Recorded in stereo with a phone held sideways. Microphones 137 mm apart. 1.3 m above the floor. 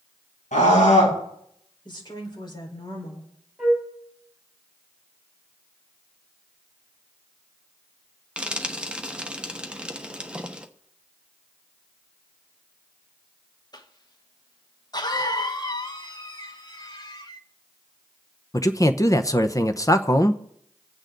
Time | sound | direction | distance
0.5 | a scream | 70° left (ahead or behind) | 8 m
1.9 | a woman speaking | 35° left (ahead or behind) | 5 m
3.6 | a flute | 5° right (ahead or behind) | 5 m
8.4 | frying | 5° right (ahead or behind) | 1.2 m
13.7 | a cough | 30° left (ahead or behind) | 1.4 m
18.5 | a man speaking | 25° left (ahead or behind) | 0.8 m